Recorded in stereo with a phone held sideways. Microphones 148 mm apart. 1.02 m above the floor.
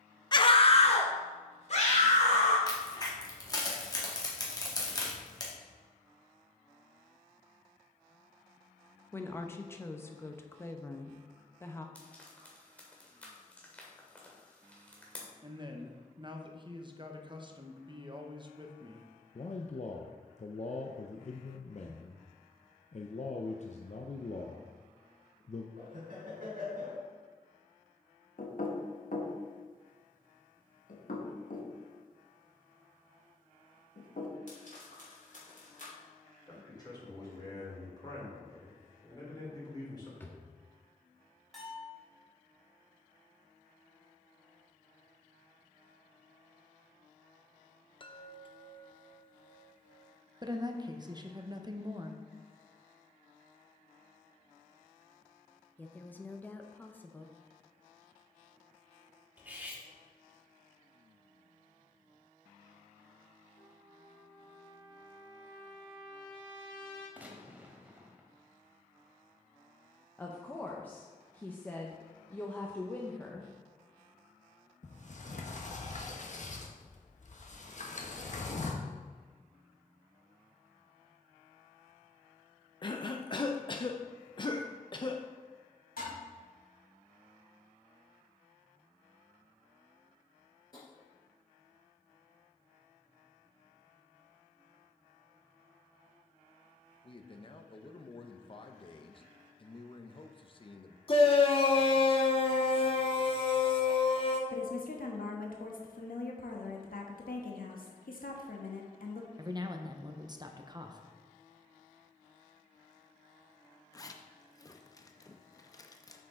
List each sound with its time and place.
0.3 s a scream: 30° left (ahead or behind), 0.6 m; by 2.6 s 50° left (ahead or behind), 3.5 m
2.7 s a crack: 25° left (ahead or behind), 2.0 m
9.1 s a woman speaking: 15° left (ahead or behind), 0.8 m
11.9 s frying: 10° left (ahead or behind), 1.9 m
15.4 s a man speaking: 30° right (ahead or behind), 0.9 m
19.4 s a man speaking: 50° left (ahead or behind), 0.6 m
25.8 s laughter: 65° right (ahead or behind), 3.5 m
28.4 s knocking: 65° left (ahead or behind), 1.3 m
34.5 s frying: 60° left (ahead or behind), 3.5 m
36.5 s a man speaking: 30° left (ahead or behind), 4 m
40.2 s a drawer: 15° left (ahead or behind), 1.0 m
41.5 s a bell: centre (ahead or behind), 2.5 m
48.0 s a chime: 35° left (ahead or behind), 0.6 m
50.4 s a woman speaking: 30° right (ahead or behind), 0.8 m
55.8 s a woman speaking: 10° left (ahead or behind), 0.7 m
59.4 s cutlery clinking: 10° right (ahead or behind), 1.5 m
63.6 s a trumpet: 85° left, 2.5 m
67.2 s a gunshot: 10° right (ahead or behind), 1.3 m
70.2 s a woman speaking: 10° left (ahead or behind), 0.8 m
74.8 s a sliding door: 55° left (ahead or behind), 1.1 m
82.8 s a cough: 30° left (ahead or behind), 0.5 m
86.0 s dishes clattering: 80° left, 4 m
90.7 s tapping: 25° left (ahead or behind), 4 m
97.0 s a man speaking: 35° left (ahead or behind), 0.7 m
101.1 s a shout: 40° left (ahead or behind), 1.5 m
104.5 s a woman speaking: 70° left (ahead or behind), 1.2 m
109.4 s a man speaking: 25° right (ahead or behind), 0.8 m
113.9 s a zipper: 25° left (ahead or behind), 0.7 m